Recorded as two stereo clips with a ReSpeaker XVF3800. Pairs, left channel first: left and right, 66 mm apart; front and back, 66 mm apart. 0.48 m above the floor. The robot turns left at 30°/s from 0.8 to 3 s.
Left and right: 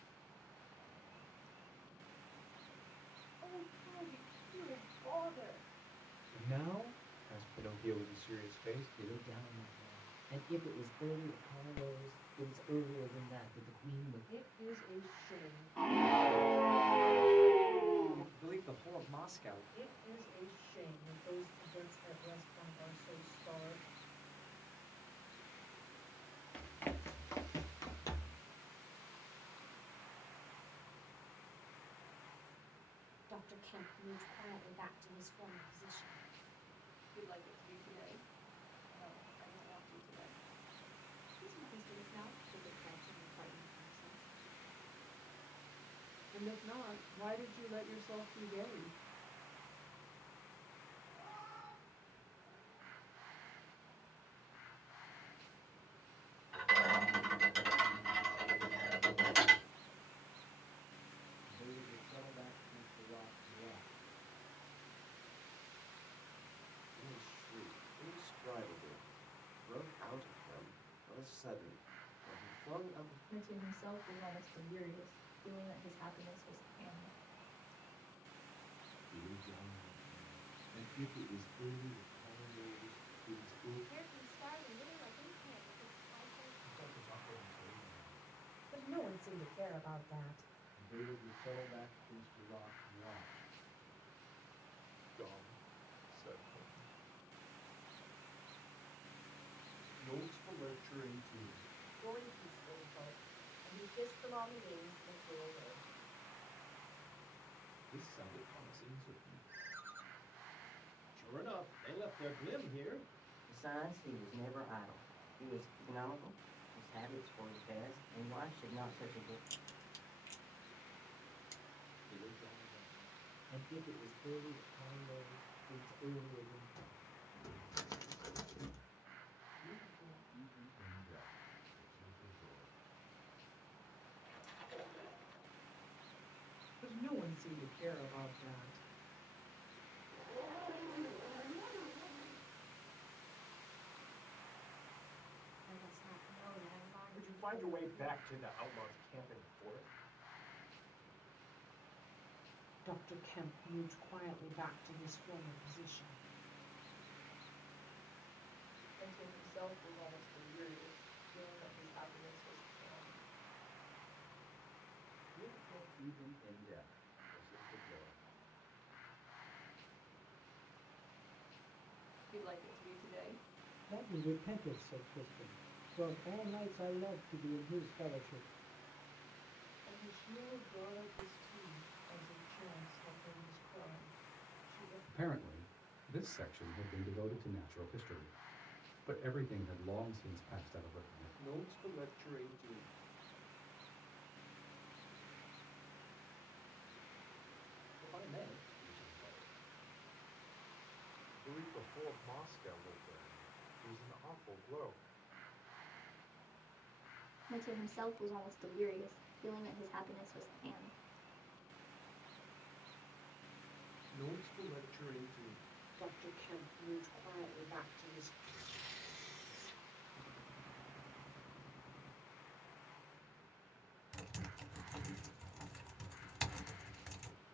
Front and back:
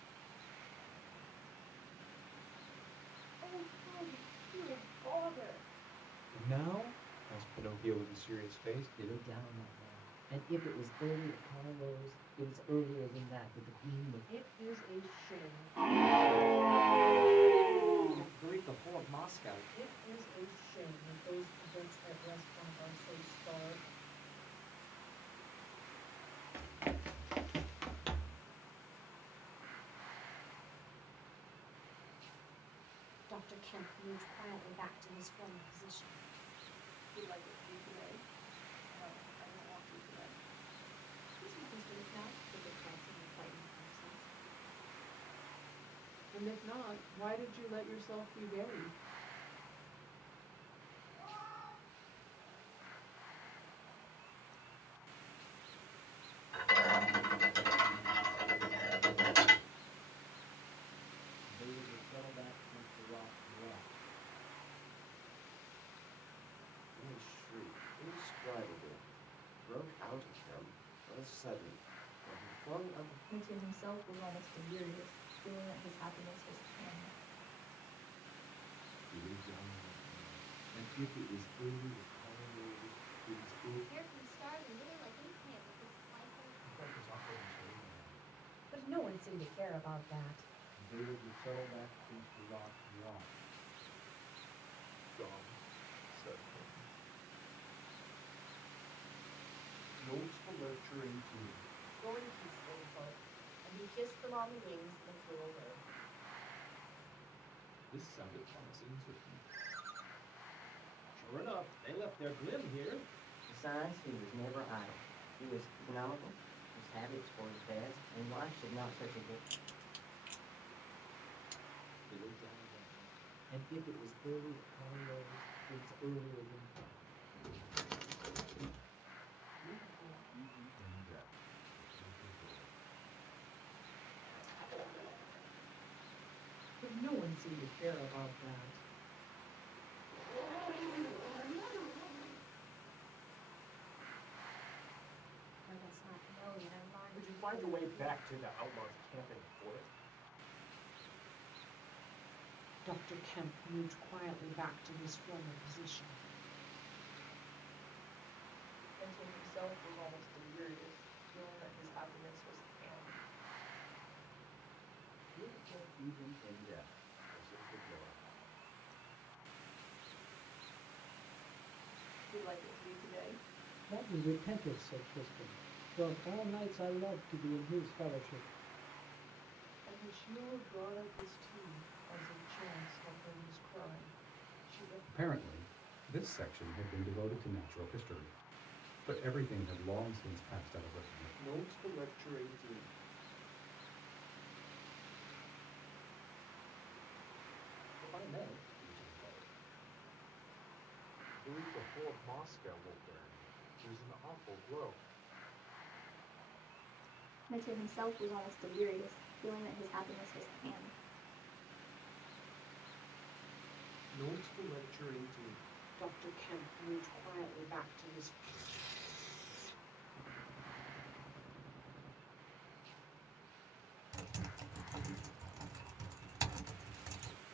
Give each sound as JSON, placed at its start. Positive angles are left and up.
{"t": 3.4, "sound": "a woman speaking", "azimuth_deg": 135, "distance_m": 0.8}
{"t": 6.3, "sound": "a man speaking", "azimuth_deg": -130, "distance_m": 0.8}
{"t": 9.0, "sound": "a man speaking", "azimuth_deg": -125, "distance_m": 1.2}
{"t": 14.3, "sound": "a woman speaking", "azimuth_deg": 95, "distance_m": 1.4}
{"t": 15.8, "sound": "a scream", "azimuth_deg": 140, "distance_m": 0.7}
{"t": 18.3, "sound": "a man speaking", "azimuth_deg": 0, "distance_m": 0.8}
{"t": 19.7, "sound": "a woman speaking", "azimuth_deg": 30, "distance_m": 1.7}
{"t": 26.5, "sound": "running footsteps", "azimuth_deg": 155, "distance_m": 0.6}
{"t": 33.3, "sound": "a woman speaking", "azimuth_deg": -65, "distance_m": 1.2}
{"t": 37.1, "sound": "a woman speaking", "azimuth_deg": 125, "distance_m": 0.8}
{"t": 41.4, "sound": "a woman speaking", "azimuth_deg": -50, "distance_m": 0.9}
{"t": 46.3, "sound": "a woman speaking", "azimuth_deg": -50, "distance_m": 0.7}
{"t": 51.1, "sound": "a cat meowing", "azimuth_deg": 45, "distance_m": 1.3}
{"t": 56.5, "sound": "a rattle", "azimuth_deg": -5, "distance_m": 1.1}
{"t": 61.5, "sound": "a man speaking", "azimuth_deg": 15, "distance_m": 1.7}
{"t": 67.0, "sound": "a man speaking", "azimuth_deg": -35, "distance_m": 0.8}
{"t": 73.3, "sound": "a woman speaking", "azimuth_deg": 45, "distance_m": 1.8}
{"t": 79.1, "sound": "a man speaking", "azimuth_deg": 40, "distance_m": 0.7}
{"t": 83.9, "sound": "a woman speaking", "azimuth_deg": 100, "distance_m": 1.5}
{"t": 86.6, "sound": "a man speaking", "azimuth_deg": 75, "distance_m": 1.5}
{"t": 88.7, "sound": "a woman speaking", "azimuth_deg": 60, "distance_m": 1.6}
{"t": 90.8, "sound": "a man speaking", "azimuth_deg": 20, "distance_m": 1.8}
{"t": 95.2, "sound": "a man speaking", "azimuth_deg": -150, "distance_m": 0.8}
{"t": 100.0, "sound": "a man speaking", "azimuth_deg": 35, "distance_m": 1.9}
{"t": 102.0, "sound": "a woman speaking", "azimuth_deg": 85, "distance_m": 1.7}
{"t": 107.9, "sound": "a man speaking", "azimuth_deg": 90, "distance_m": 0.8}
{"t": 109.5, "sound": "a ringtone", "azimuth_deg": -145, "distance_m": 0.5}
{"t": 111.2, "sound": "a man speaking", "azimuth_deg": 40, "distance_m": 0.7}
{"t": 113.5, "sound": "a man speaking", "azimuth_deg": -15, "distance_m": 1.3}
{"t": 119.5, "sound": "a crack", "azimuth_deg": 120, "distance_m": 0.8}
{"t": 122.1, "sound": "a man speaking", "azimuth_deg": -125, "distance_m": 0.7}
{"t": 126.8, "sound": "a cupboard door", "azimuth_deg": 80, "distance_m": 0.5}
{"t": 129.6, "sound": "a man speaking", "azimuth_deg": 35, "distance_m": 1.9}
{"t": 134.2, "sound": "a splash", "azimuth_deg": 175, "distance_m": 1.3}
{"t": 136.8, "sound": "a woman speaking", "azimuth_deg": 160, "distance_m": 1.0}
{"t": 140.1, "sound": "a zipper", "azimuth_deg": -90, "distance_m": 0.6}
{"t": 145.7, "sound": "a woman speaking", "azimuth_deg": -150, "distance_m": 0.8}
{"t": 147.2, "sound": "a man speaking", "azimuth_deg": 130, "distance_m": 1.6}
{"t": 152.8, "sound": "a woman speaking", "azimuth_deg": 100, "distance_m": 0.9}
{"t": 159.0, "sound": "a woman speaking", "azimuth_deg": 90, "distance_m": 1.6}
{"t": 165.4, "sound": "a man speaking", "azimuth_deg": -115, "distance_m": 0.7}
{"t": 172.3, "sound": "a woman speaking", "azimuth_deg": -5, "distance_m": 0.9}
{"t": 173.9, "sound": "a man speaking", "azimuth_deg": -110, "distance_m": 0.8}
{"t": 179.9, "sound": "a woman speaking", "azimuth_deg": 90, "distance_m": 1.8}
{"t": 185.1, "sound": "a man speaking", "azimuth_deg": 30, "distance_m": 1.4}
{"t": 191.4, "sound": "a man speaking", "azimuth_deg": 120, "distance_m": 1.1}
{"t": 198.0, "sound": "a man speaking", "azimuth_deg": -5, "distance_m": 1.2}
{"t": 201.4, "sound": "a man speaking", "azimuth_deg": 120, "distance_m": 1.4}
{"t": 207.5, "sound": "a woman speaking", "azimuth_deg": 165, "distance_m": 1.6}
{"t": 214.1, "sound": "a man speaking", "azimuth_deg": 115, "distance_m": 0.9}
{"t": 216.0, "sound": "a woman speaking", "azimuth_deg": -45, "distance_m": 1.2}
{"t": 218.4, "sound": "tearing paper", "azimuth_deg": 10, "distance_m": 1.9}
{"t": 220.2, "sound": "a gunshot", "azimuth_deg": 175, "distance_m": 0.8}
{"t": 224.1, "sound": "typing on a keyboard", "azimuth_deg": 175, "distance_m": 0.8}